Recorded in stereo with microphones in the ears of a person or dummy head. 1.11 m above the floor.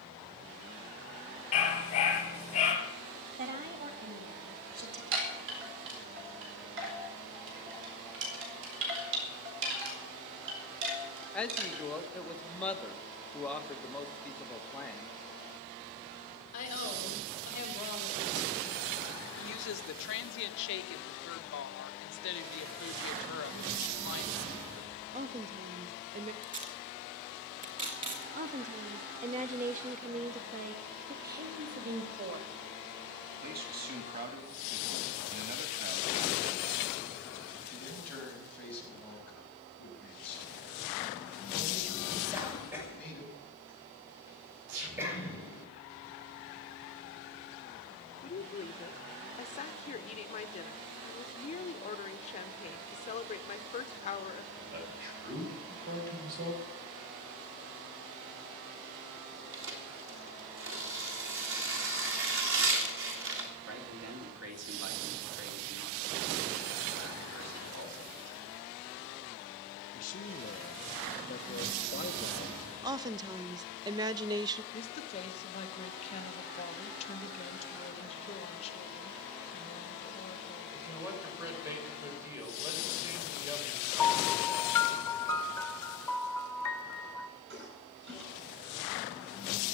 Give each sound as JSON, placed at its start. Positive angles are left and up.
{"t": 1.5, "sound": "a dog barking", "side_deg": 40, "distance_m": 5.5}
{"t": 3.4, "sound": "a woman speaking", "side_deg": -45, "distance_m": 2.0}
{"t": 5.1, "sound": "a chime", "side_deg": -65, "distance_m": 5.5}
{"t": 11.3, "sound": "a man speaking", "side_deg": 5, "distance_m": 1.5}
{"t": 16.5, "sound": "a woman speaking", "side_deg": 40, "distance_m": 6.0}
{"t": 19.4, "sound": "a woman speaking", "side_deg": 60, "distance_m": 1.1}
{"t": 25.1, "sound": "a woman speaking", "side_deg": -35, "distance_m": 0.6}
{"t": 26.4, "sound": "tape being pulled", "side_deg": -40, "distance_m": 1.9}
{"t": 28.3, "sound": "a woman speaking", "side_deg": -40, "distance_m": 0.7}
{"t": 31.2, "sound": "a woman speaking", "side_deg": -45, "distance_m": 1.8}
{"t": 33.4, "sound": "a man speaking", "side_deg": -45, "distance_m": 2.0}
{"t": 37.7, "sound": "a man speaking", "side_deg": 10, "distance_m": 6.5}
{"t": 42.3, "sound": "a cough", "side_deg": -10, "distance_m": 6.5}
{"t": 44.7, "sound": "a gunshot", "side_deg": -80, "distance_m": 7.0}
{"t": 48.2, "sound": "a woman speaking", "side_deg": 30, "distance_m": 0.6}
{"t": 54.6, "sound": "a man speaking", "side_deg": -50, "distance_m": 5.5}
{"t": 59.5, "sound": "tearing paper", "side_deg": -65, "distance_m": 2.0}
{"t": 63.7, "sound": "a man speaking", "side_deg": -85, "distance_m": 3.0}
{"t": 69.9, "sound": "a man speaking", "side_deg": 40, "distance_m": 0.8}
{"t": 72.8, "sound": "a woman speaking", "side_deg": -20, "distance_m": 0.5}
{"t": 74.7, "sound": "a woman speaking", "side_deg": 30, "distance_m": 1.6}
{"t": 80.7, "sound": "a man speaking", "side_deg": -15, "distance_m": 5.0}
{"t": 84.0, "sound": "a piano", "side_deg": 20, "distance_m": 1.5}
{"t": 87.5, "sound": "a toilet flushing", "side_deg": -60, "distance_m": 8.0}